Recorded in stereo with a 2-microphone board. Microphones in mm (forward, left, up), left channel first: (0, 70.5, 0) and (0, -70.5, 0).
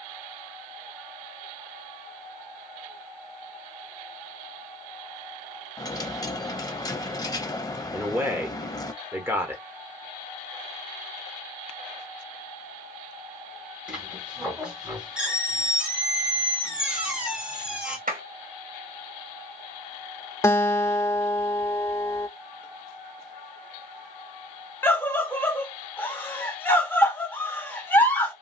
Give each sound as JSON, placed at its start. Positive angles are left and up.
{"t": 5.8, "sound": "a dropped coin", "side_deg": 25, "distance_m": 0.6}
{"t": 7.9, "sound": "a man speaking", "side_deg": -15, "distance_m": 1.0}
{"t": 13.9, "sound": "a squeak", "side_deg": -5, "distance_m": 1.6}
{"t": 18.1, "sound": "a clap", "side_deg": -65, "distance_m": 1.4}
{"t": 20.4, "sound": "a guitar", "side_deg": 20, "distance_m": 0.6}
{"t": 24.8, "sound": "a scream", "side_deg": 15, "distance_m": 0.9}